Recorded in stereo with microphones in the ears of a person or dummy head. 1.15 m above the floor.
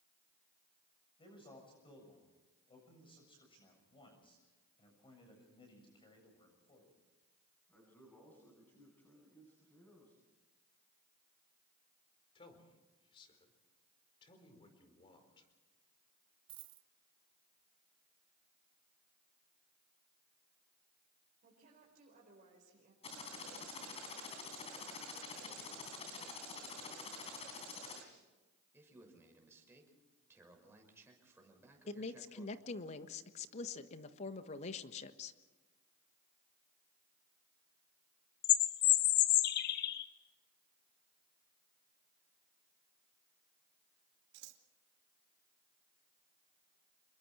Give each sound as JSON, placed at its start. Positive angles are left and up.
{"t": 1.2, "sound": "a man speaking", "side_deg": 25, "distance_m": 7.0}
{"t": 7.7, "sound": "a man speaking", "side_deg": 10, "distance_m": 8.0}
{"t": 12.3, "sound": "a man speaking", "side_deg": 30, "distance_m": 4.5}
{"t": 16.5, "sound": "a dropped coin", "side_deg": -25, "distance_m": 0.8}
{"t": 21.4, "sound": "a woman speaking", "side_deg": -45, "distance_m": 4.5}
{"t": 23.0, "sound": "typing on a keyboard", "side_deg": 30, "distance_m": 3.5}
{"t": 28.7, "sound": "a man speaking", "side_deg": -10, "distance_m": 6.0}
{"t": 31.9, "sound": "a man speaking", "side_deg": 40, "distance_m": 1.5}
{"t": 38.4, "sound": "a bird", "side_deg": 60, "distance_m": 1.6}
{"t": 44.3, "sound": "scissors", "side_deg": -60, "distance_m": 2.5}